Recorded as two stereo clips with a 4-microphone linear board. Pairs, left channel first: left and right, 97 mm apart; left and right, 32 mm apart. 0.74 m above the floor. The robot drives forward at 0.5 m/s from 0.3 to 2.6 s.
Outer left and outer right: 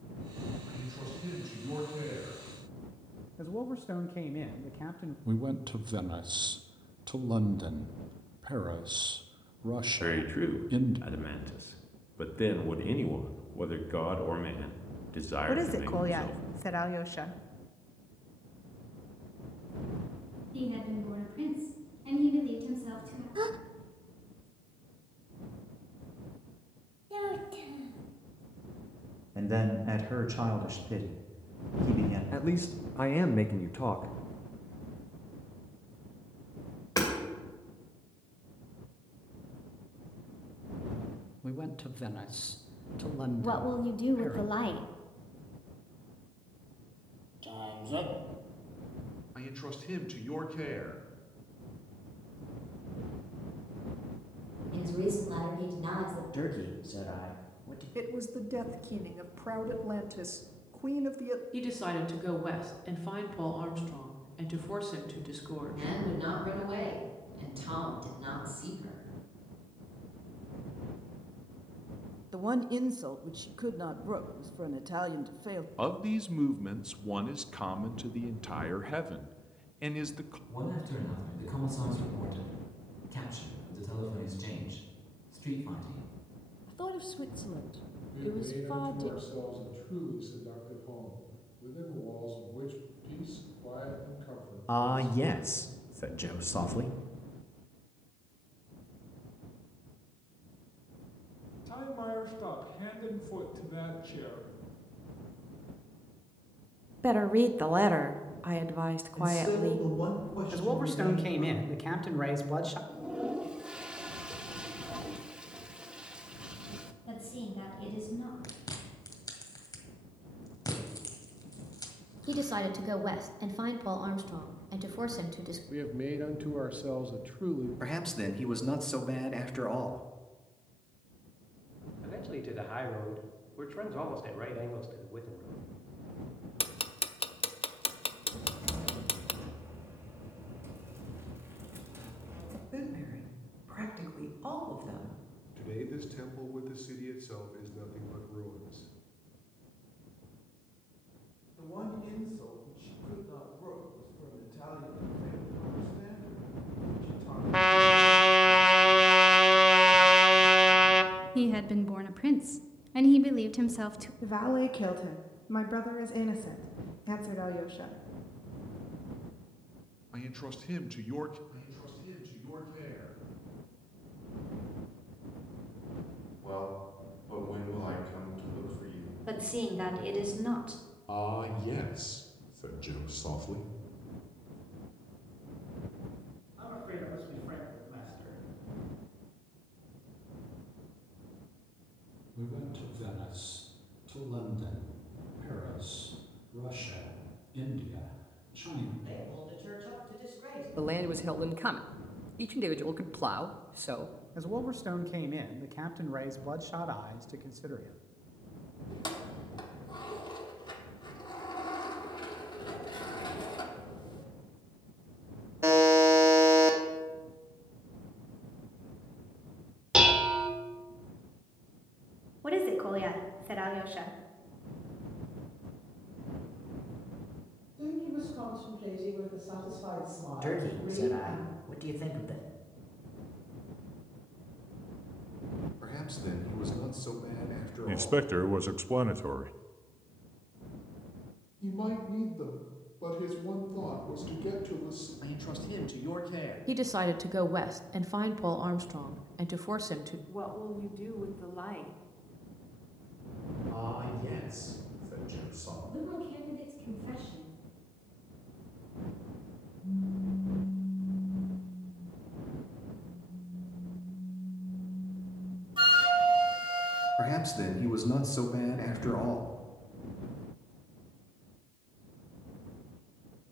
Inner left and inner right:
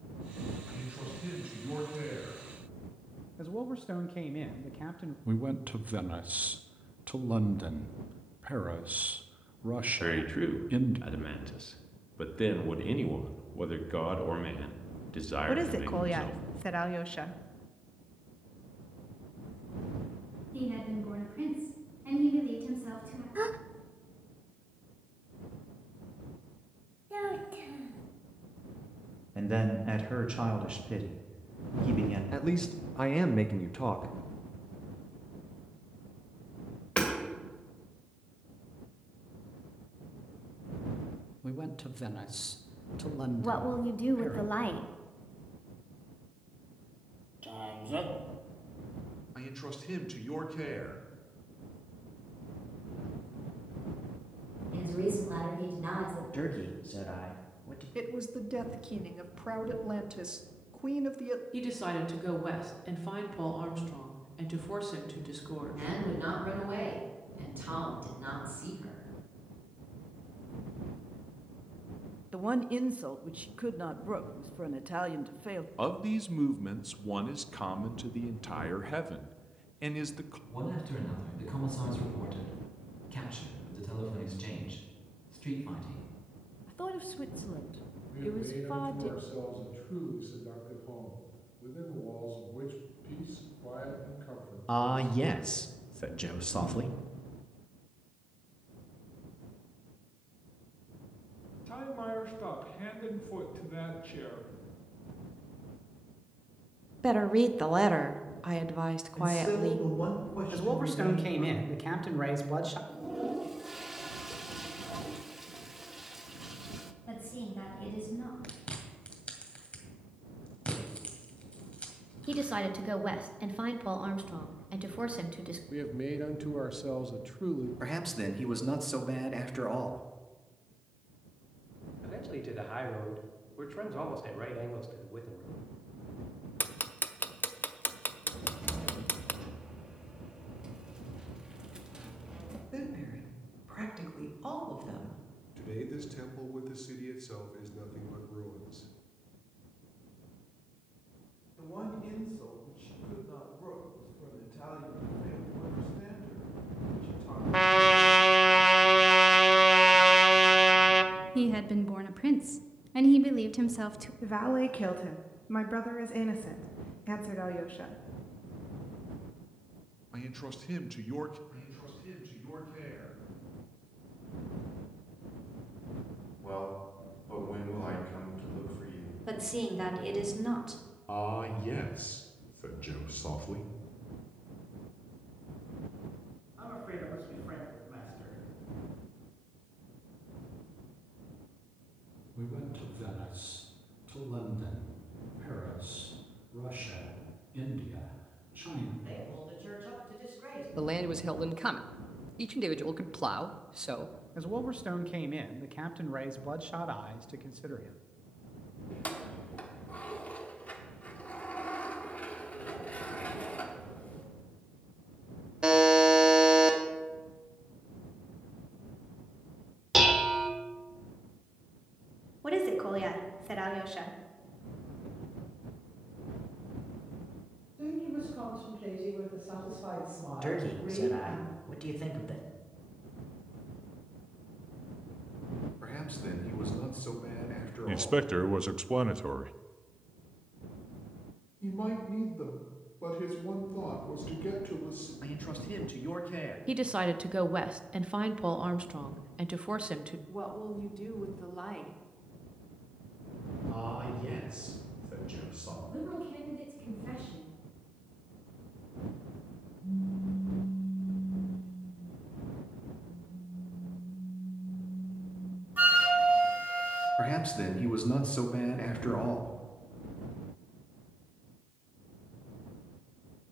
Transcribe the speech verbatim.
As Wolverstone came in, the captain... We went to Venice, to London, Paris, Russia... Very true, Ind- Adamantus. But then would anyone, whether god or man, desire what to is it, Goliath? Said Alyosha. He had been born a prince, and he believed himself to have... And then, at her childish pity, he began... At least, I am making you talk. We went to Venice, to London. What will you do Paris. With the light? Time's up. I entrust him to your care. His recent latter page nods at Turkey, said I. What did... It was the Death Keening of proud Atlantis, queen of the... He decided to go west and find Paul Armstrong, and to force him to disgorge. Anne would not run away, and Tom did not see her. The one insult which she could not brook was for an Italian to fail. Of these movements, one is common to the entire heaven, and is the... One after another, the commissars reported. Capture of the telephone exchange. Street fighting. I thought of Switzerland. We it was far to ourselves a truly seductive home, within the walls of which peace, quiet, and comfort... Ah, uh, yes, said Joe softly. Meyer stuck hand and foot to that chair. Better read the letter, I advised quietly. So, as Wolverstone came in, the captain raised bloodshot. But seeing that it is not. He decided to go west and find Paul Armstrong, and to force him to dis- We have made unto ourselves a truly... Perhaps then he was not so bad after all. Eventually to the high road, which runs almost at right angles to the Withen Road. Food-bearing, practically all of them. Today this temple with the city itself is nothing but ruins. The one insult which she could not brook was for an Italian to fail to understand her. She taught He had been born a prince, and he believed himself to... The valet killed him. My brother is innocent, answered Alyosha. I entrust him to your... I entrust him to your care. Well, but when will I come to look for you? But seeing that it is not... Ah, yes, said Joe softly. I'm afraid I must be frank with Master. We went to Venice, to London, Paris, Russia, India, China. They pulled the church up to disgrace. The land was held in common. Each individual could plow, sow. As Wolverstone came in, the captain raised bloodshot eyes to consider him. What is it, Kolya? Said Alyosha. Then he was contemplating with a satisfied smile. Turkey, said I. What do you think of that? Perhaps then he was not so bad after all. The inspector was explanatory. He might need them, but his one thought was to get to the... I entrust him to your care. He decided to go west and find Paul Armstrong, and to force him to... What will you do with the light? Ah, uh, yes, said Joe softly. Liberal candidate's confession. Perhaps then he was not so bad after all.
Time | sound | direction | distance
0.7 | a man speaking | 40° right (ahead or behind) | 5 m
3.4 | a man speaking | 30° left (ahead or behind) | 0.5 m
5.2 | a man speaking | 50° right (ahead or behind) | 0.6 m
10.0 | a man speaking | 25° left (ahead or behind) | 1.0 m
15.5 | a woman speaking | 30° left (ahead or behind) | 0.6 m
20.5 | a woman speaking | 80° right | 6.5 m
23.4 | a gasp | 60° right (ahead or behind) | 0.5 m
27.1 | a child speaking | 70° right (ahead or behind) | 1.7 m
29.4 | a man speaking | 35° right (ahead or behind) | 1.0 m
32.3 | a man speaking | 25° left (ahead or behind) | 0.5 m
37.0 | hammering | 35° left (ahead or behind) | 2.5 m
41.4 | a man speaking | 10° left (ahead or behind) | 0.8 m
43.4 | a woman speaking | 60° left (ahead or behind) | 1.0 m
47.4 | a man speaking | 55° right (ahead or behind) | 1.7 m
49.4 | a man speaking | 10° left (ahead or behind) | 1.7 m
54.7 | a woman speaking | 75° right (ahead or behind) | 2.5 m
56.3 | a man speaking | 55° left (ahead or behind) | 1.3 m
58.0 | a woman speaking | 30° right (ahead or behind) | 1.1 m
61.5 | a woman speaking | 5° left (ahead or behind) | 1.6 m
65.7 | a woman speaking | 80° right | 6 m
72.3 | a woman speaking | 45° right (ahead or behind) | 0.6 m
75.8 | a man speaking | 10° right (ahead or behind) | 0.6 m
80.5 | a man speaking | 35° left (ahead or behind) | 5 m
86.7 | a woman speaking | 55° left (ahead or behind) | 0.9 m
88.1 | a man speaking | 80° left | 4 m
94.7 | a man speaking | 25° left (ahead or behind) | 0.8 m
101.7 | a man speaking | 45° left (ahead or behind) | 2 m
107.0 | a woman speaking | 20° right (ahead or behind) | 0.7 m
109.2 | a man speaking | 65° left (ahead or behind) | 2.0 m
110.5 | a man speaking | 5° left (ahead or behind) | 1.6 m
112.9 | a toilet flushing | 10° right (ahead or behind) | 0.8 m
117.1 | a woman speaking | 80° left | 4.5 m
118.4 | chewing | 40° left (ahead or behind) | 1.9 m
122.3 | a woman speaking | 40° right (ahead or behind) | 1.1 m
125.7 | a man speaking | 15° right (ahead or behind) | 1.0 m
127.8 | a man speaking | 5° left (ahead or behind) | 1.3 m
132.0 | a man speaking | 10° left (ahead or behind) | 2 m
136.6 | ticking | 75° left (ahead or behind) | 0.5 m
138.3 | a cupboard door | 25° right (ahead or behind) | 1.5 m
142.7 | a woman speaking | 20° right (ahead or behind) | 3 m
145.6 | a man speaking | 15° left (ahead or behind) | 2 m
151.6 | a woman speaking | 45° left (ahead or behind) | 4 m
157.5 | a trumpet | 5° right (ahead or behind) | 0.8 m
161.3 | a woman speaking | centre (ahead or behind) | 0.7 m
164.2 | a woman speaking | 50° left (ahead or behind) | 0.8 m
170.1 | a man speaking | 10° left (ahead or behind) | 0.8 m
171.5 | a man speaking | 65° right (ahead or behind) | 7 m
176.4 | a man speaking | 75° left (ahead or behind) | 5 m
179.3 | a woman speaking | 10° right (ahead or behind) | 2 m
181.1 | a man speaking | 60° left (ahead or behind) | 1.9 m
186.6 | a man speaking | 80° right | 7.5 m
192.3 | a man speaking | 70° right (ahead or behind) | 6.5 m
199.0 | a man speaking | 80° right | 7 m
200.8 | a man speaking | 20° right (ahead or behind) | 0.7 m
204.3 | a man speaking | 35° right (ahead or behind) | 0.7 m
208.9 | keys jangling | 50° left (ahead or behind) | 1.2 m
215.6 | a buzzer | 25° right (ahead or behind) | 1.6 m
219.9 | dishes clattering | 10° right (ahead or behind) | 1.4 m
222.4 | a woman speaking | 15° right (ahead or behind) | 2 m
227.8 | a woman speaking | 50° right (ahead or behind) | 3.5 m
230.4 | a man speaking | 25° left (ahead or behind) | 2.5 m
235.8 | a man speaking | 50° left (ahead or behind) | 2 m
237.9 | a man speaking | 25° right (ahead or behind) | 0.5 m
241.6 | a woman speaking | 70° left (ahead or behind) | 2.5 m
245.2 | a man speaking | 55° left (ahead or behind) | 1.7 m
246.7 | a woman speaking | 35° right (ahead or behind) | 0.7 m
250.3 | a woman speaking | 20° left (ahead or behind) | 1.5 m
253.7 | a man speaking | 30° right (ahead or behind) | 3.5 m
255.9 | a woman speaking | 80° right | 6 m
259.8 | a pop | 20° left (ahead or behind) | 4 m
265.8 | a flute | 60° right (ahead or behind) | 3 m
267.2 | a man speaking | 35° left (ahead or behind) | 1.3 m